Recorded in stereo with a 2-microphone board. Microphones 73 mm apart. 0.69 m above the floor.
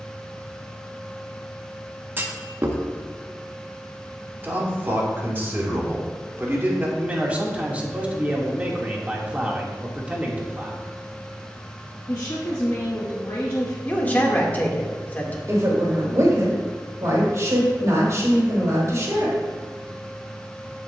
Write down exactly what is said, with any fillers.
Tom thought considerable, but he didn't. Men are sometimes supposed to be able to make rain by plowing or pretending to plow. He shook his mane with rage and fury. You and Shadrach take it, said Tom. If it were wicked, why should not she have been allowed to share it?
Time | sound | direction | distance
2.2 | a clunk | 30° right (ahead or behind) | 0.8 m
4.4 | a man speaking | 30° right (ahead or behind) | 2.0 m
7.0 | a man speaking | 20° right (ahead or behind) | 1.2 m
12.1 | a woman speaking | 40° left (ahead or behind) | 1.1 m
13.8 | a man speaking | 25° left (ahead or behind) | 1.5 m
15.5 | a woman speaking | 50° right (ahead or behind) | 3 m